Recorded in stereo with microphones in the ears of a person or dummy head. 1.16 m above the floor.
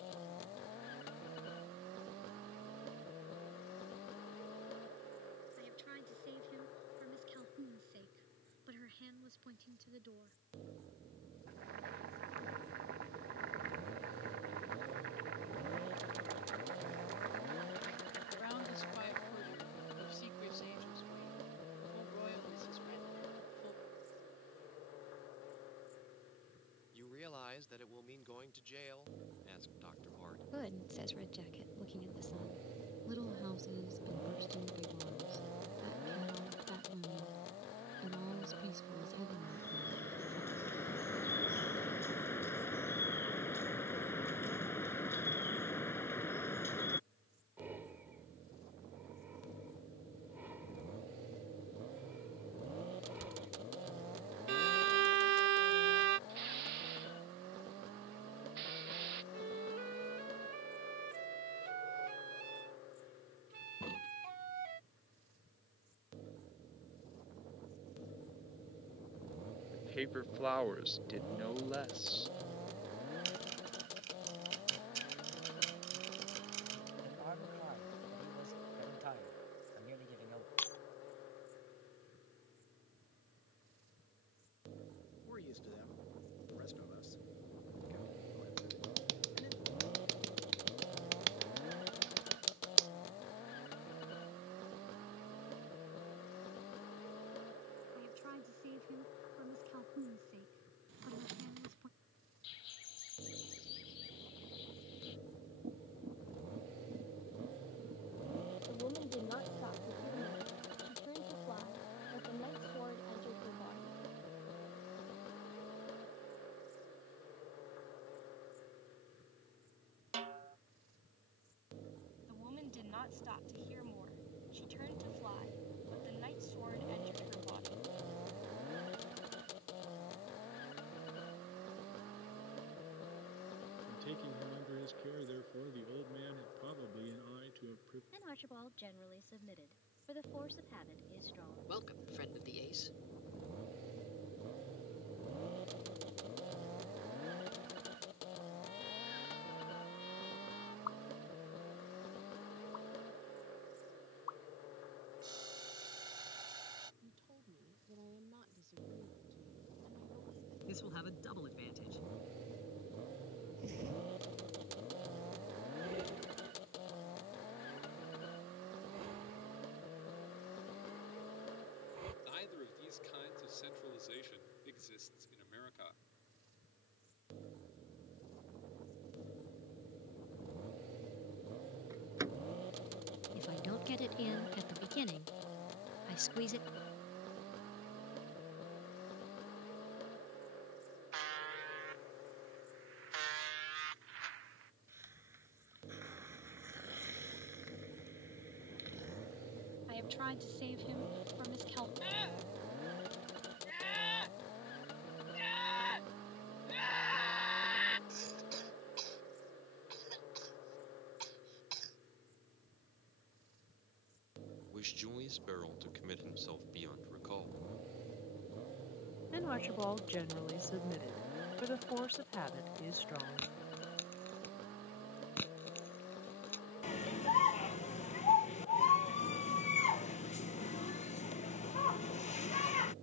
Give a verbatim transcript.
I have tried to save him for Miss Calhoun's sake, but her hand was pointing to the door. Around this quiet podium, where secrets angels wait, full royal is his retinue, full... You realize that it will mean going to jail? Asked Doctor Bart. Good, says Red Jacket, looking at the sun. Little houses and bursting wigwams, fat cattle, fat women, and all as peaceful as heaven might be. Paper flowers did no less. The garden cried, but he was getting tired and nearly giving out. We're used to them, the rest of us. I have tried to save him for Miss Calhoun's sake, but her hand was pointing. The woman did not stop to hear more. She turned to fly, but the knight's sword entered her body. The woman did not stop to hear more. She turned to fly, but the knight's sword entered her body. In taking him under his care, therefore, the old man had probably an eye to have... Pre- and Archibald generally submitted, for the force of habit is strong. Welcome, friend of the ace. You told me that I am not disagreeable to you, and I believe it. This will have a double advantage. Neither of these kinds of centralization exists in America. If I don't get it in at the beginning, I squeeze it. I have tried to save him from Miss Cal... Ah! Ah! Ah! Ah! Wish Julius Beryl to commit himself beyond recall. And Archibald generally submitted, for the force of habit is strong.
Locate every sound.
5.6 s a woman speaking: 55° right (ahead or behind); by 10.4 s 50° right (ahead or behind)
11.5 s boiling: 50° right (ahead or behind)
18.3 s a woman speaking: 75° left (ahead or behind)
26.9 s a man speaking: 5° left (ahead or behind)
30.5 s a woman speaking: centre (ahead or behind)
33.1 s a woman speaking: 15° right (ahead or behind)
39.4 s dripping: 15° left (ahead or behind)
47.6 s breathing: 10° right (ahead or behind)
54.5 s a violin: 50° right (ahead or behind)
56.3 s dishes clattering: 55° right (ahead or behind)
59.3 s a flute: 45° right (ahead or behind)
63.8 s a crack: 15° left (ahead or behind)
69.7 s a woman speaking: 5° right (ahead or behind)
73.2 s typing on a keyboard: 80° right
77.0 s a man speaking: 45° right (ahead or behind)
80.6 s breaking glass: 10° left (ahead or behind)
85.3 s a man speaking: 65° left (ahead or behind)
88.6 s a clap: 60° right (ahead or behind)
98.0 s a woman speaking: 75° right (ahead or behind)
100.9 s a drawer: 55° right (ahead or behind)
102.4 s a bird: 25° left (ahead or behind)
105.6 s tapping: 45° right (ahead or behind)
108.7 s a woman speaking: 25° left (ahead or behind)
120.1 s a snare drum: 35° right (ahead or behind)
122.3 s a woman speaking: 40° right (ahead or behind)
133.9 s a man speaking: 60° right (ahead or behind)
138.1 s a woman speaking: 10° left (ahead or behind)
141.7 s a woman speaking: 80° left
148.6 s a trumpet: 30° left (ahead or behind)
150.9 s a pop: 65° left (ahead or behind)
155.2 s boiling: 20° right (ahead or behind)
157.0 s a woman speaking: 35° right (ahead or behind)
160.7 s a man speaking: 70° left (ahead or behind)
163.6 s a thud: 55° right (ahead or behind)
165.8 s breathing: 30° right (ahead or behind)
172.2 s a man speaking: 50° left (ahead or behind)
181.9 s a door slam: 15° right (ahead or behind)
183.3 s a woman speaking: 45° left (ahead or behind)
191.1 s a buzzer: 65° right (ahead or behind)
194.9 s a hiss: 15° right (ahead or behind)
199.9 s a woman speaking: 25° right (ahead or behind)
202.0 s a scream: 5° left (ahead or behind)
208.1 s a cough: 85° right
214.7 s a man speaking: 70° right (ahead or behind)
219.3 s a woman speaking: 10° left (ahead or behind)
223.2 s chewing: 10° left (ahead or behind)
226.8 s a scream: 35° left (ahead or behind)